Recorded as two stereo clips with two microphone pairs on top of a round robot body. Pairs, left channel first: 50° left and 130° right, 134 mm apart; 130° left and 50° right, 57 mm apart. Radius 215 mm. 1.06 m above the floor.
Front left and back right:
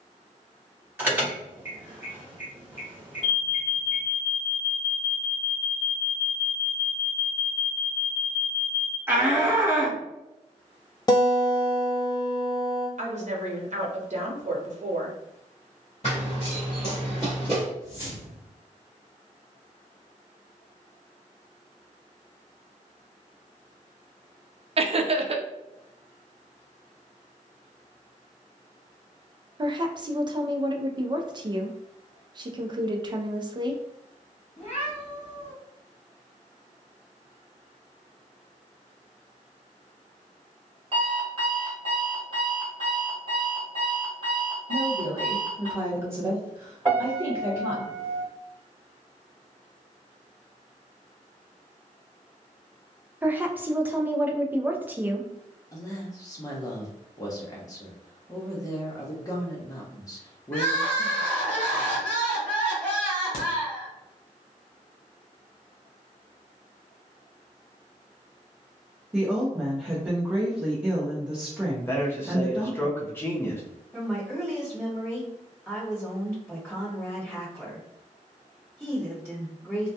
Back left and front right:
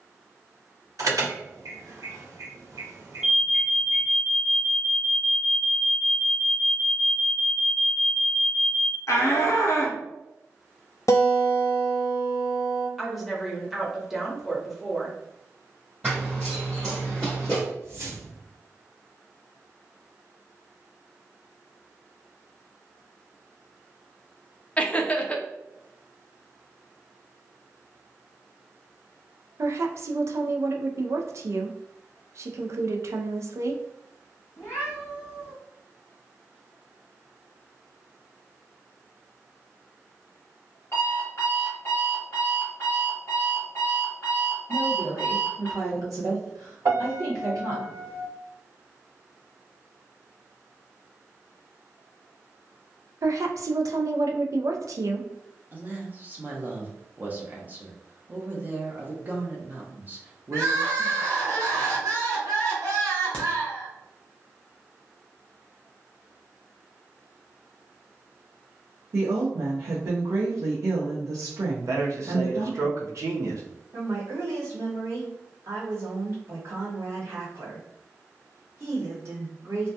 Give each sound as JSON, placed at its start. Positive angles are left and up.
{"t": 1.0, "sound": "an alarm", "azimuth_deg": -55, "distance_m": 1.1}
{"t": 3.2, "sound": "an alarm", "azimuth_deg": 30, "distance_m": 1.4}
{"t": 9.1, "sound": "a shout", "azimuth_deg": 155, "distance_m": 0.7}
{"t": 11.1, "sound": "a guitar", "azimuth_deg": 115, "distance_m": 0.8}
{"t": 13.0, "sound": "a woman speaking", "azimuth_deg": -135, "distance_m": 1.0}
{"t": 16.0, "sound": "running footsteps", "azimuth_deg": 15, "distance_m": 1.2}
{"t": 17.8, "sound": "a whoosh", "azimuth_deg": -65, "distance_m": 1.3}
{"t": 24.8, "sound": "laughter", "azimuth_deg": -165, "distance_m": 0.6}
{"t": 29.6, "sound": "a woman speaking", "azimuth_deg": -80, "distance_m": 0.6}
{"t": 34.6, "sound": "a cat meowing", "azimuth_deg": 95, "distance_m": 0.7}
{"t": 40.9, "sound": "an alarm clock", "azimuth_deg": 180, "distance_m": 0.9}
{"t": 44.7, "sound": "a woman speaking", "azimuth_deg": -60, "distance_m": 1.2}
{"t": 46.9, "sound": "a piano", "azimuth_deg": -50, "distance_m": 1.3}
{"t": 53.2, "sound": "a woman speaking", "azimuth_deg": -60, "distance_m": 0.6}
{"t": 55.7, "sound": "a man speaking", "azimuth_deg": -10, "distance_m": 0.9}
{"t": 60.5, "sound": "crying", "azimuth_deg": -30, "distance_m": 1.0}
{"t": 63.3, "sound": "a crack", "azimuth_deg": 60, "distance_m": 0.7}
{"t": 69.1, "sound": "a woman speaking", "azimuth_deg": -55, "distance_m": 0.6}
{"t": 71.9, "sound": "a man speaking", "azimuth_deg": -25, "distance_m": 0.8}
{"t": 73.9, "sound": "a woman speaking", "azimuth_deg": -50, "distance_m": 1.4}